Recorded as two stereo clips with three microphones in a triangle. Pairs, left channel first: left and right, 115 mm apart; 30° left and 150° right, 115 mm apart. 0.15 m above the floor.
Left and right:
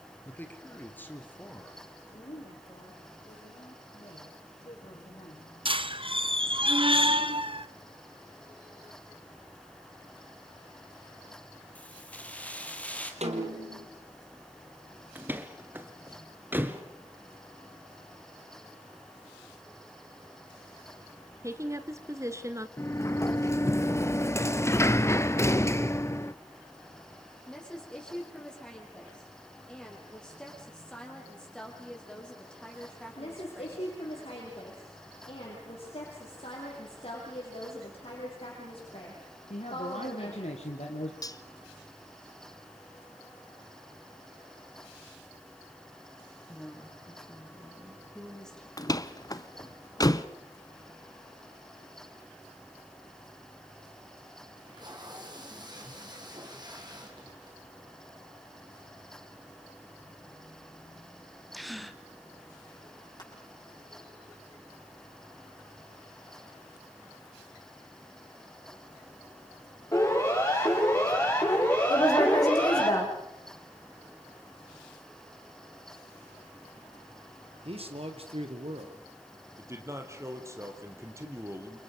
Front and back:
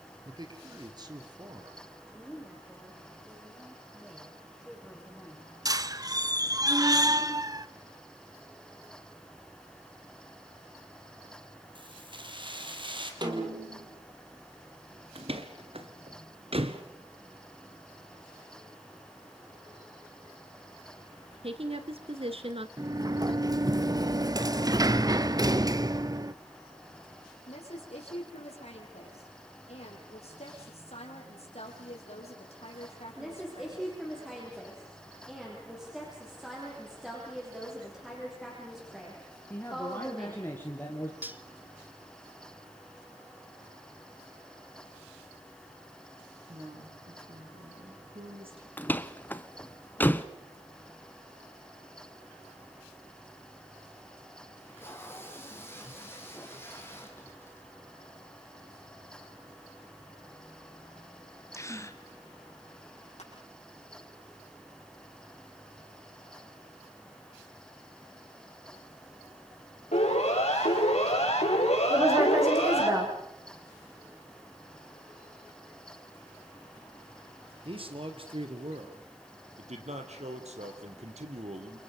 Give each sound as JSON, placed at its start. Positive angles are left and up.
{"t": 0.2, "sound": "a man speaking", "azimuth_deg": 160, "distance_m": 3.0}
{"t": 2.1, "sound": "a woman speaking", "azimuth_deg": 125, "distance_m": 8.5}
{"t": 5.7, "sound": "a squeak", "azimuth_deg": -100, "distance_m": 0.9}
{"t": 11.8, "sound": "keys jangling", "azimuth_deg": 170, "distance_m": 3.0}
{"t": 13.2, "sound": "a snare drum", "azimuth_deg": -100, "distance_m": 3.5}
{"t": 15.2, "sound": "a door slam", "azimuth_deg": -160, "distance_m": 1.9}
{"t": 21.4, "sound": "a woman speaking", "azimuth_deg": -150, "distance_m": 1.6}
{"t": 22.8, "sound": "a sliding door", "azimuth_deg": 155, "distance_m": 0.7}
{"t": 27.5, "sound": "a woman speaking", "azimuth_deg": 5, "distance_m": 5.0}
{"t": 33.2, "sound": "a woman speaking", "azimuth_deg": 125, "distance_m": 7.0}
{"t": 39.5, "sound": "a man speaking", "azimuth_deg": 100, "distance_m": 3.5}
{"t": 41.2, "sound": "cutlery clinking", "azimuth_deg": 140, "distance_m": 1.2}
{"t": 46.5, "sound": "a woman speaking", "azimuth_deg": 175, "distance_m": 7.0}
{"t": 48.8, "sound": "a door slam", "azimuth_deg": 90, "distance_m": 0.8}
{"t": 54.6, "sound": "tape being pulled", "azimuth_deg": -40, "distance_m": 4.5}
{"t": 61.5, "sound": "a gasp", "azimuth_deg": 0, "distance_m": 1.3}
{"t": 63.2, "sound": "crushing", "azimuth_deg": 35, "distance_m": 7.0}
{"t": 69.9, "sound": "a siren", "azimuth_deg": 25, "distance_m": 7.0}
{"t": 71.9, "sound": "a woman speaking", "azimuth_deg": 150, "distance_m": 8.5}
{"t": 77.7, "sound": "a man speaking", "azimuth_deg": -115, "distance_m": 3.0}
{"t": 79.6, "sound": "a man speaking", "azimuth_deg": -155, "distance_m": 4.0}